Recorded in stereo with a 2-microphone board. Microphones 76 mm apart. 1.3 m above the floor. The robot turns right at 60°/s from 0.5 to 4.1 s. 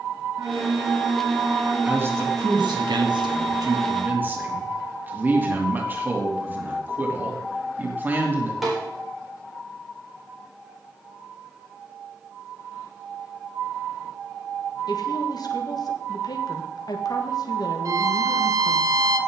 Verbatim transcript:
As the proofs against him were too convincing to leave him much hope of an acquittal, he planned an attack. If he only scribbles the paper, I promise you that I will immediately pardon him.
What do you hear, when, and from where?
0.4 s a flute: 125° right, 3 m; by 1.8 s 50° right, 3 m
1.9 s a man speaking: 160° right, 2.5 m; by 8.5 s 25° right, 2.5 m
8.6 s a snare drum: 5° right (ahead or behind), 4.5 m
14.9 s a woman speaking: 60° left (ahead or behind), 1.5 m
17.9 s a violin: 45° right (ahead or behind), 1.0 m